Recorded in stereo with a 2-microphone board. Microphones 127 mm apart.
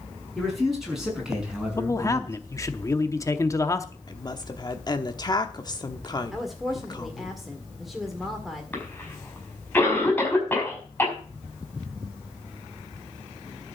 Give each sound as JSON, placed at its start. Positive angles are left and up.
{"t": 0.3, "sound": "a man speaking", "side_deg": 0, "distance_m": 6.0}
{"t": 1.8, "sound": "a man speaking", "side_deg": 25, "distance_m": 0.8}
{"t": 4.1, "sound": "a woman speaking", "side_deg": 30, "distance_m": 1.2}
{"t": 6.3, "sound": "a woman speaking", "side_deg": 0, "distance_m": 1.8}
{"t": 8.7, "sound": "a cough", "side_deg": 15, "distance_m": 5.0}